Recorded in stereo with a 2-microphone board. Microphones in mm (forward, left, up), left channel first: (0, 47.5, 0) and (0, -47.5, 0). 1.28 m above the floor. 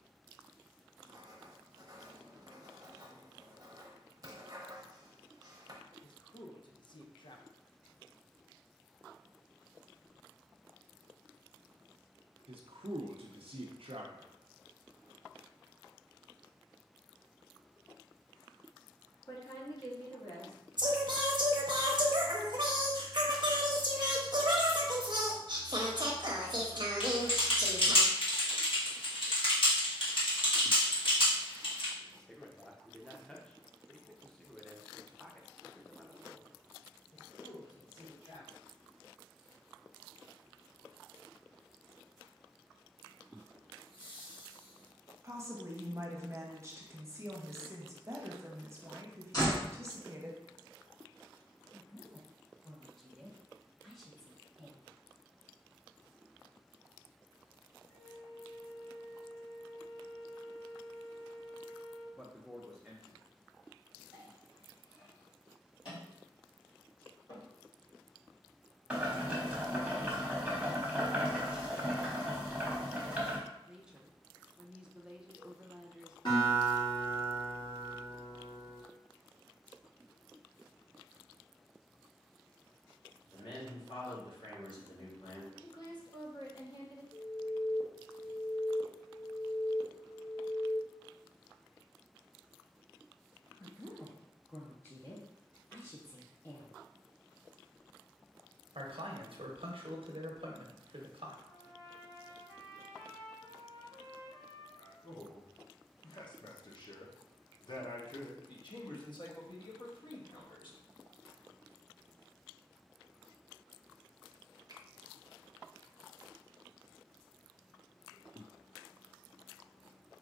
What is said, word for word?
It's cool to see it travel. It's cruel to deceive a traveler. Would kindly give me the rest. Possibly he might have managed to conceal his sins better from his wife if he had anticipated. No, only Judith. I should say him. But the board was empty. Followed the framers of the new plan. He glanced over it and handed it. Oh, well, Judith, I should say him. Our clients were punctual to their appointment for the clock. Oh, that's Master Sheriff. That I could. The Chambers Encyclopedia for three counters.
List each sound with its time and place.
1.0 s writing: 40° right (ahead or behind), 0.8 m
6.0 s a man speaking: 55° left (ahead or behind), 0.6 m
12.5 s a man speaking: 75° right (ahead or behind), 0.5 m
19.3 s a woman speaking: 60° left (ahead or behind), 2 m
20.8 s singing: 50° right (ahead or behind), 0.8 m
27.0 s typing on a keyboard: 65° left (ahead or behind), 1.5 m
32.1 s a man speaking: 10° left (ahead or behind), 0.7 m
37.1 s a man speaking: 70° left (ahead or behind), 1.7 m
43.8 s laughter: 55° left (ahead or behind), 1.1 m
45.2 s a woman speaking: 30° right (ahead or behind), 0.9 m
49.3 s a door slam: 45° left (ahead or behind), 1.4 m
51.7 s a woman speaking: centre (ahead or behind), 1.2 m
57.9 s a flute: 30° left (ahead or behind), 1.8 m
62.2 s a man speaking: centre (ahead or behind), 0.5 m
64.1 s a clink: 60° left (ahead or behind), 2.0 m
68.9 s boiling: 15° right (ahead or behind), 1.2 m
73.7 s a woman speaking: 10° right (ahead or behind), 0.7 m
76.2 s a guitar: 60° left (ahead or behind), 1.9 m
83.2 s a man speaking: 55° left (ahead or behind), 1.9 m
85.6 s a woman speaking: 45° left (ahead or behind), 1.2 m
87.1 s an alarm: 40° left (ahead or behind), 0.8 m
93.6 s a woman speaking: 25° left (ahead or behind), 0.6 m
98.8 s a man speaking: 70° right (ahead or behind), 0.9 m
101.5 s a trumpet: 40° left (ahead or behind), 1.0 m
105.0 s a man speaking: 55° left (ahead or behind), 0.8 m
108.5 s a man speaking: 55° left (ahead or behind), 1.0 m
114.7 s a finger snap: 40° right (ahead or behind), 0.7 m